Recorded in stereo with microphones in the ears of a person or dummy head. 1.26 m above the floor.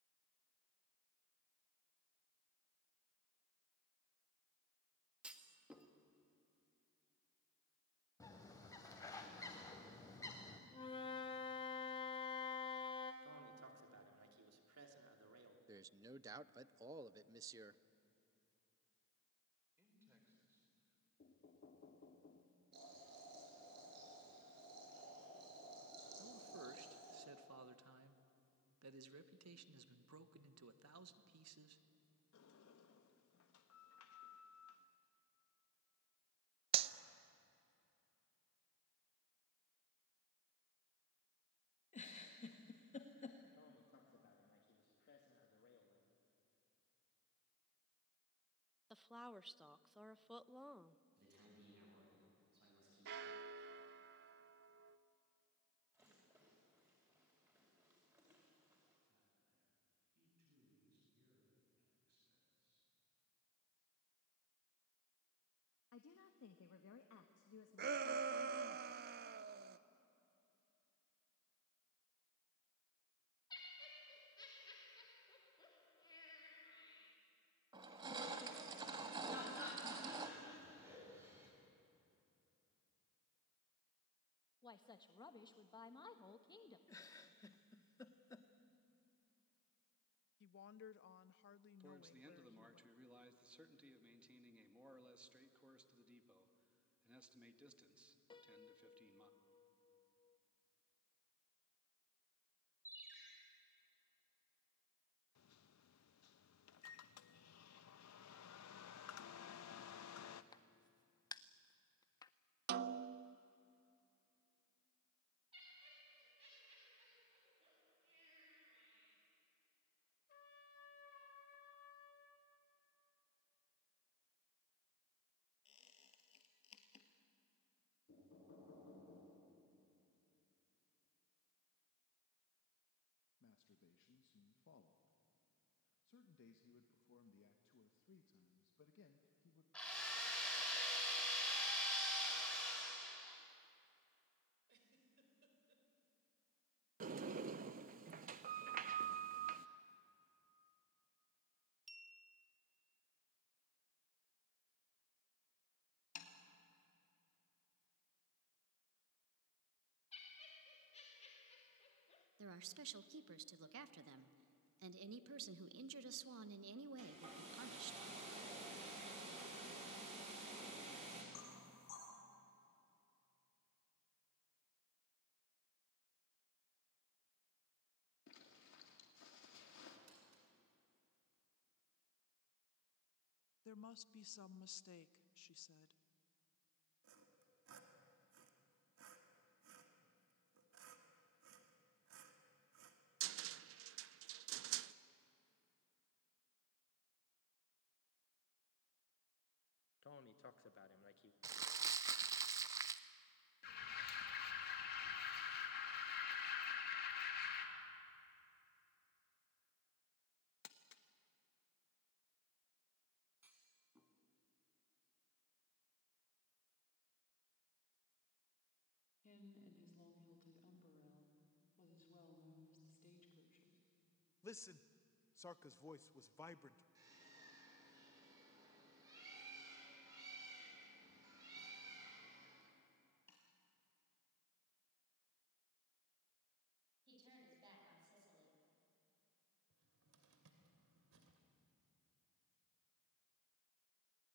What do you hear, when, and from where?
5.2 s a clunk: 5° right (ahead or behind), 1.9 m
8.2 s a bird: 15° left (ahead or behind), 2.5 m
10.7 s a flute: 25° left (ahead or behind), 1.6 m
13.2 s a man speaking: 85° right, 3 m
15.7 s a man speaking: 15° right (ahead or behind), 0.6 m
19.8 s a man speaking: 15° right (ahead or behind), 4.5 m
21.2 s knocking: 45° left (ahead or behind), 1.8 m
22.7 s boiling: 60° right (ahead or behind), 9.5 m
26.2 s a man speaking: 70° right (ahead or behind), 1.4 m
32.3 s a sliding door: 75° left (ahead or behind), 1.3 m
36.7 s a clap: 30° right (ahead or behind), 0.8 m
41.9 s a giggle: 35° left (ahead or behind), 2 m
43.5 s a man speaking: 55° left (ahead or behind), 2.5 m
48.9 s a woman speaking: 5° right (ahead or behind), 0.7 m
51.2 s a man speaking: 55° right (ahead or behind), 9.5 m
53.0 s a bell: 55° right (ahead or behind), 0.8 m
55.9 s a rattle: 15° right (ahead or behind), 5.5 m
59.1 s a man speaking: 50° right (ahead or behind), 9.5 m
65.9 s a woman speaking: 70° left (ahead or behind), 1.2 m
67.8 s a shout: 45° right (ahead or behind), 0.8 m
73.5 s laughter: 20° left (ahead or behind), 3 m
77.7 s crushing: 25° right (ahead or behind), 1.9 m
79.3 s laughter: 15° right (ahead or behind), 8.5 m
84.6 s a woman speaking: 20° left (ahead or behind), 1.3 m
86.9 s a giggle: 15° left (ahead or behind), 1.2 m
90.4 s a woman speaking: 55° left (ahead or behind), 0.7 m
91.8 s a man speaking: 10° right (ahead or behind), 2 m
98.3 s a piano: 25° left (ahead or behind), 0.9 m
102.8 s a ringtone: 15° right (ahead or behind), 6.5 m
105.3 s a microwave: 80° left, 0.9 m
110.5 s a crack: 20° left (ahead or behind), 0.5 m
112.7 s a snare drum: 55° right (ahead or behind), 0.6 m
115.5 s laughter: 30° right (ahead or behind), 7.5 m
120.3 s a trumpet: 50° left (ahead or behind), 5.5 m
125.7 s a squeak: 30° left (ahead or behind), 2.5 m
128.1 s knocking: 55° left (ahead or behind), 9 m
133.4 s a man speaking: 65° left (ahead or behind), 1.3 m
139.7 s a drill: centre (ahead or behind), 4 m
144.7 s a giggle: 55° right (ahead or behind), 4 m
147.0 s a sliding door: 40° right (ahead or behind), 0.6 m
151.9 s a clink: 5° right (ahead or behind), 1.0 m
156.2 s tapping: 40° left (ahead or behind), 2.5 m
160.1 s laughter: 30° left (ahead or behind), 2.5 m
162.4 s a woman speaking: 70° right (ahead or behind), 1.2 m
167.0 s a hair dryer: 35° right (ahead or behind), 4 m
171.3 s knocking: 70° left (ahead or behind), 8 m
178.3 s a zipper: 65° left (ahead or behind), 3 m
180.1 s crumpling: 80° right, 8 m
183.7 s a woman speaking: 75° left (ahead or behind), 0.7 m
187.0 s sawing: 70° right (ahead or behind), 2 m
193.2 s a cupboard door: 60° right (ahead or behind), 0.7 m
200.0 s a man speaking: 60° left (ahead or behind), 1.3 m
201.4 s crumpling: 20° right (ahead or behind), 0.5 m
203.6 s an alarm: 55° left (ahead or behind), 3 m
210.6 s crumpling: 55° left (ahead or behind), 1.0 m
213.4 s a clunk: 10° right (ahead or behind), 2.5 m
219.2 s a woman speaking: 40° left (ahead or behind), 3 m
224.4 s a man speaking: 15° left (ahead or behind), 0.6 m
226.9 s a bird: 20° right (ahead or behind), 5 m
233.3 s tapping: 10° left (ahead or behind), 5.5 m
237.1 s a woman speaking: 25° right (ahead or behind), 8.5 m
239.7 s a cupboard door: 75° right (ahead or behind), 2.5 m